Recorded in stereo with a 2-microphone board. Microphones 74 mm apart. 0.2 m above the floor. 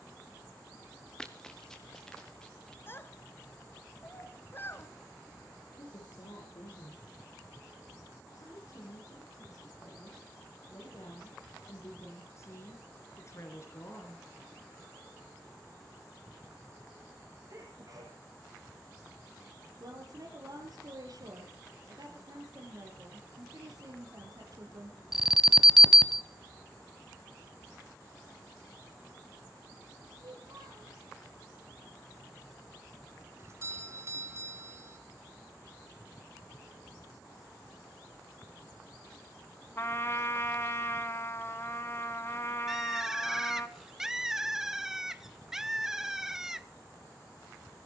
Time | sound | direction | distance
1.2 | running footsteps | 10° left (ahead or behind) | 1.6 m
2.9 | a child speaking | 30° left (ahead or behind) | 1.5 m
5.8 | a woman speaking | 60° left (ahead or behind) | 7 m
8.4 | a woman speaking | 50° left (ahead or behind) | 10 m
12.4 | a woman speaking | 40° left (ahead or behind) | 3 m
17.5 | a sneeze | 50° right (ahead or behind) | 4.5 m
19.8 | a woman speaking | 55° right (ahead or behind) | 4.5 m
25.1 | an alarm | 5° right (ahead or behind) | 1.1 m
30.2 | a child speaking | 70° right (ahead or behind) | 5.5 m
33.4 | a doorbell | 40° right (ahead or behind) | 1.7 m
39.8 | a trumpet | 35° left (ahead or behind) | 1.3 m
42.7 | a bird | 5° right (ahead or behind) | 0.5 m